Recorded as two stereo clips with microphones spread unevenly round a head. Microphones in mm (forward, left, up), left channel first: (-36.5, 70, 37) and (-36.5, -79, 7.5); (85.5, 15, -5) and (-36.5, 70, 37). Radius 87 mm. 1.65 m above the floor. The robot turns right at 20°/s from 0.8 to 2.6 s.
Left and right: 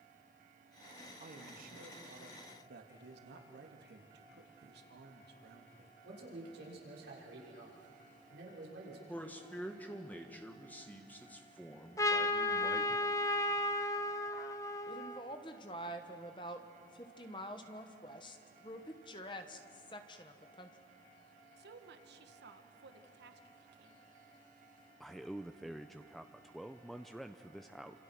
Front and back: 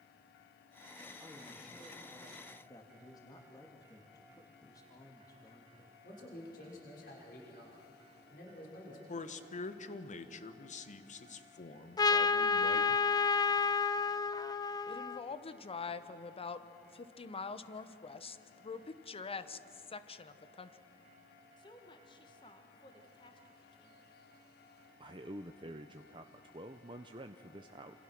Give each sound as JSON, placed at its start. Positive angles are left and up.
{"t": 1.2, "sound": "a man speaking", "azimuth_deg": -130, "distance_m": 2.0}
{"t": 6.0, "sound": "a man speaking", "azimuth_deg": -65, "distance_m": 6.0}
{"t": 9.1, "sound": "a man speaking", "azimuth_deg": 10, "distance_m": 1.6}
{"t": 12.0, "sound": "a trumpet", "azimuth_deg": 45, "distance_m": 0.7}
{"t": 14.9, "sound": "a woman speaking", "azimuth_deg": 25, "distance_m": 1.2}
{"t": 21.6, "sound": "a woman speaking", "azimuth_deg": -90, "distance_m": 1.8}
{"t": 25.0, "sound": "a man speaking", "azimuth_deg": 170, "distance_m": 0.6}